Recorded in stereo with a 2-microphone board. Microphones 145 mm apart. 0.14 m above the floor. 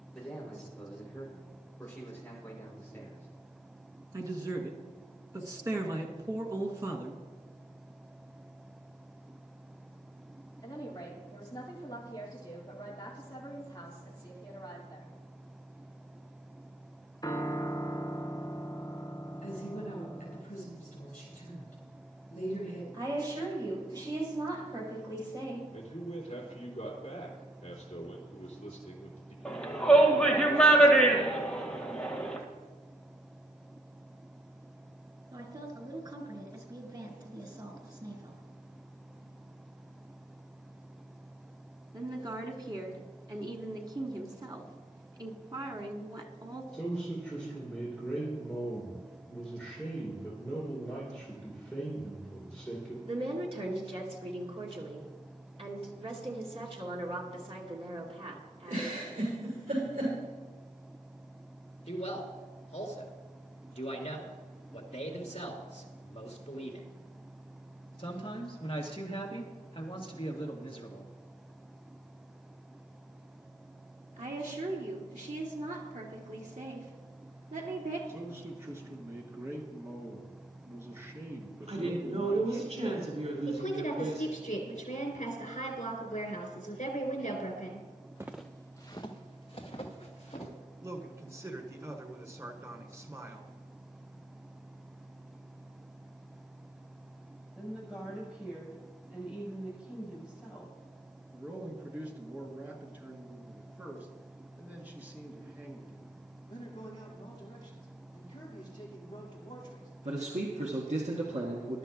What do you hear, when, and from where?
0.1 s a man speaking: 5° left (ahead or behind), 5 m; by 3.3 s 20° left (ahead or behind), 6 m
4.1 s a man speaking: 25° right (ahead or behind), 1.7 m
10.6 s a woman speaking: 25° left (ahead or behind), 4 m
17.2 s a piano: 30° left (ahead or behind), 1.1 m
19.4 s a woman speaking: 65° left (ahead or behind), 4.5 m
22.9 s a woman speaking: 25° right (ahead or behind), 7 m
25.7 s a man speaking: 45° left (ahead or behind), 4 m
29.4 s a shout: 5° left (ahead or behind), 3 m
35.3 s a woman speaking: 30° right (ahead or behind), 1.5 m
41.9 s a woman speaking: 30° right (ahead or behind), 1.3 m
46.7 s a man speaking: 5° left (ahead or behind), 3 m
53.0 s a woman speaking: 40° right (ahead or behind), 2.5 m
58.7 s a giggle: 80° right, 6.5 m
61.9 s a man speaking: 50° left (ahead or behind), 2.5 m
68.0 s a man speaking: 40° left (ahead or behind), 2 m
74.2 s a woman speaking: 60° right (ahead or behind), 2.5 m
78.1 s a man speaking: 20° right (ahead or behind), 2 m
81.7 s a woman speaking: 55° right (ahead or behind), 3.5 m
83.5 s a woman speaking: 60° left (ahead or behind), 3.5 m
88.2 s footsteps: 20° right (ahead or behind), 0.7 m; by 90.5 s 45° left (ahead or behind), 3.5 m
90.8 s a man speaking: 20° right (ahead or behind), 1.3 m
97.5 s a woman speaking: 5° right (ahead or behind), 6.5 m
101.3 s a man speaking: 10° right (ahead or behind), 1.9 m
106.5 s a man speaking: 30° left (ahead or behind), 7 m
110.0 s a man speaking: 55° right (ahead or behind), 1.6 m